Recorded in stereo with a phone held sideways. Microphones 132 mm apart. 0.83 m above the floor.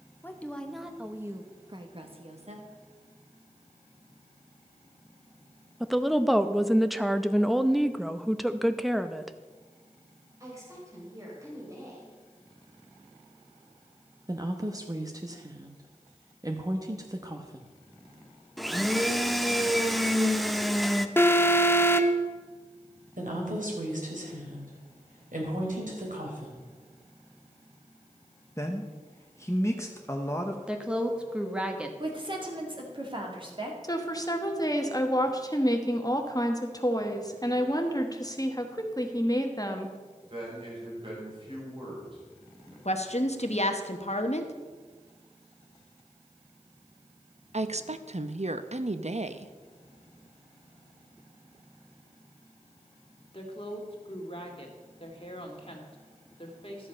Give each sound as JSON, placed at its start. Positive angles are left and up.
{"t": 0.2, "sound": "a woman speaking", "side_deg": 15, "distance_m": 1.2}
{"t": 5.8, "sound": "a woman speaking", "side_deg": 0, "distance_m": 0.5}
{"t": 10.4, "sound": "a woman speaking", "side_deg": -25, "distance_m": 3.5}
{"t": 14.3, "sound": "a woman speaking", "side_deg": -25, "distance_m": 0.8}
{"t": 18.6, "sound": "a blender", "side_deg": 0, "distance_m": 0.6}
{"t": 21.2, "sound": "an alarm", "side_deg": 15, "distance_m": 0.6}
{"t": 23.2, "sound": "a woman speaking", "side_deg": -85, "distance_m": 3.5}
{"t": 28.6, "sound": "a man speaking", "side_deg": 20, "distance_m": 0.8}
{"t": 30.7, "sound": "a woman speaking", "side_deg": -10, "distance_m": 1.2}
{"t": 32.0, "sound": "a woman speaking", "side_deg": -40, "distance_m": 2.0}
{"t": 33.8, "sound": "a woman speaking", "side_deg": 30, "distance_m": 1.2}
{"t": 40.2, "sound": "a man speaking", "side_deg": -40, "distance_m": 4.5}
{"t": 42.9, "sound": "a woman speaking", "side_deg": 55, "distance_m": 1.0}
{"t": 47.5, "sound": "a woman speaking", "side_deg": -60, "distance_m": 0.6}
{"t": 53.3, "sound": "a woman speaking", "side_deg": 45, "distance_m": 2.0}